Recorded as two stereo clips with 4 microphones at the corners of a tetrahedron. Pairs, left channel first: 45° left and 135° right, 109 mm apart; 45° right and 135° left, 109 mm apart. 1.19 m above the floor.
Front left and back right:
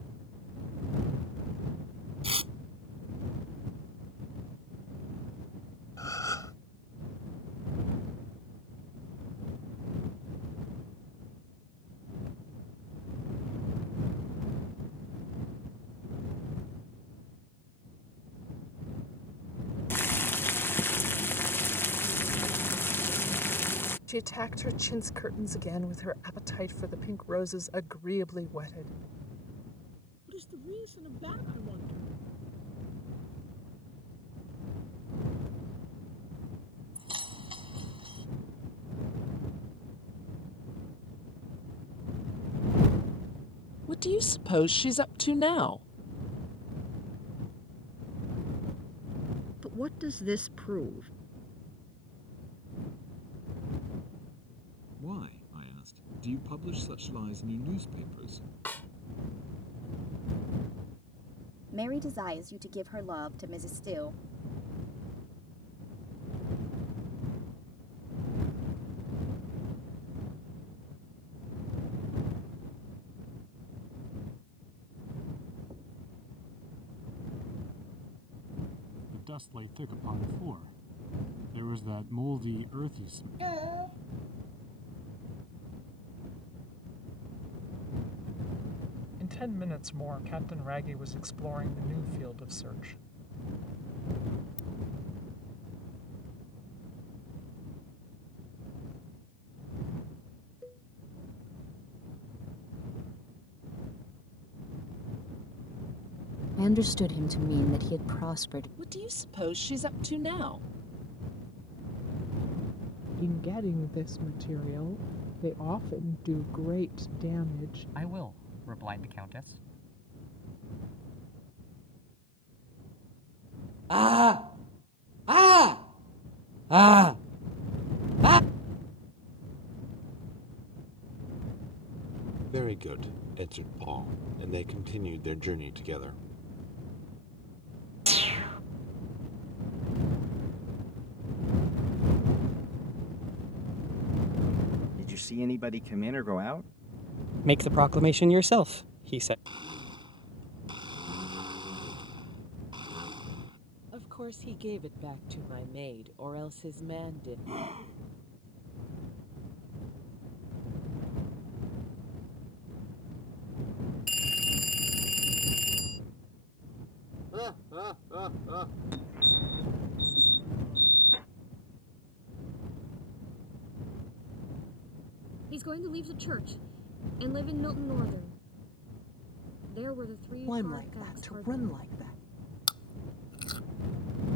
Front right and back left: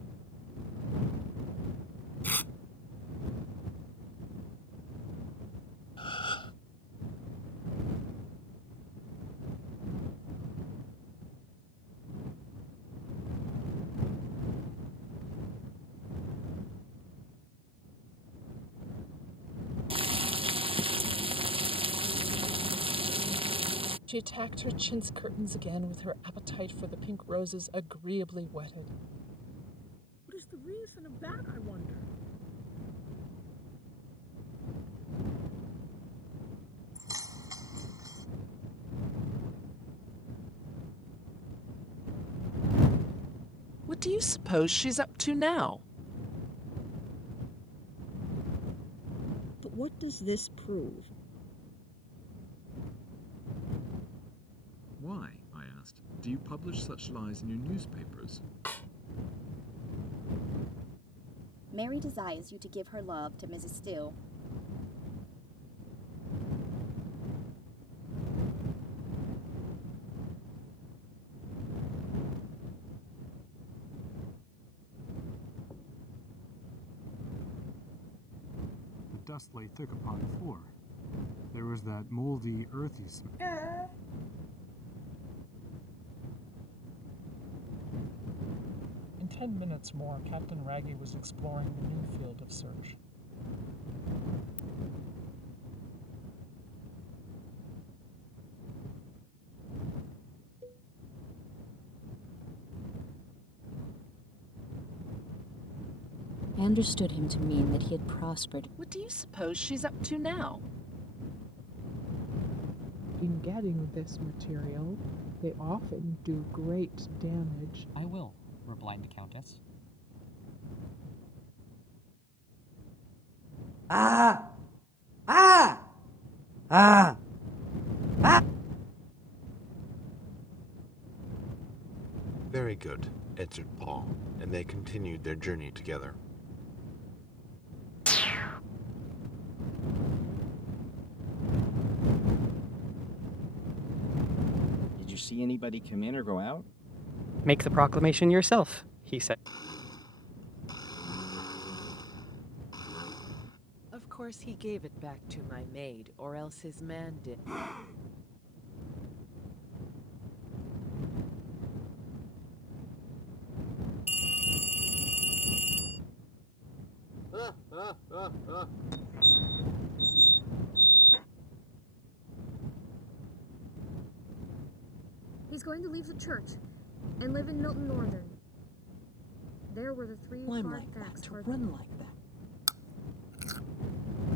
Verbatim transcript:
She attacked her chintz curtains again with her appetite for the pink roses agreeably whetted. What is the reason of that, I wonder? What do you suppose she's up to now? But what does this prove? Why, I asked, do you publish such lies in your newspapers? Mary desires you to give her love to Missus Steele. The dust lay thick upon the floor. There was that moldy, earthy smell. In ten minutes more, Captain Raggy was exploring the new field of search. I understood him to mean that he had prospered. What do you suppose she's up to now? In getting this material, they often do great damage. I will, replied the Countess. Ah! Ah! Ah! Ah! Very good, answered Paul, and they continued their journey together. Did you see anybody come in or go out? Make the proclamation yourself, he said. Of course he gave it back to my maid, or else his man did. Ah, ah, ah, ah. He's going to leave the church and live in Milton Northern. There were the three hard facts. To run like that.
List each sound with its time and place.
2.2 s tearing paper: 115° right
6.0 s a gasp: 10° right
19.9 s boiling: 115° left
24.1 s a woman speaking: 105° left
30.3 s a woman speaking: 115° right
37.0 s keys jangling: 170° right
43.9 s a woman speaking: 50° left
49.6 s a woman speaking: 55° right
55.0 s a man speaking: 125° right
58.6 s a snare drum: 5° left
61.7 s a woman speaking: 175° left
75.7 s a thud: 120° right
79.1 s a man speaking: 100° right
83.4 s a child speaking: 115° right
89.2 s a woman speaking: 140° left
94.6 s a ringtone: 20° left
100.6 s a cowbell: 140° left
106.6 s a woman speaking: 5° right
108.8 s a woman speaking: 145° right
113.2 s a woman speaking: 90° left
118.0 s a man speaking: 60° right
123.9 s a scream: 160° right
132.5 s a man speaking: 130° right
138.1 s a whoosh: 125° right
145.0 s a man speaking: 70° right
147.4 s a man speaking: 145° right
149.4 s a blender: 95° right
153.9 s a woman speaking: 135° right
157.5 s a scream: 135° right
164.1 s a phone ringing: 45° right
167.3 s laughter: 90° right
168.9 s a fire alarm: 80° right
175.5 s a woman speaking: 105° right
180.5 s a woman speaking: 5° right
182.7 s chewing: 80° left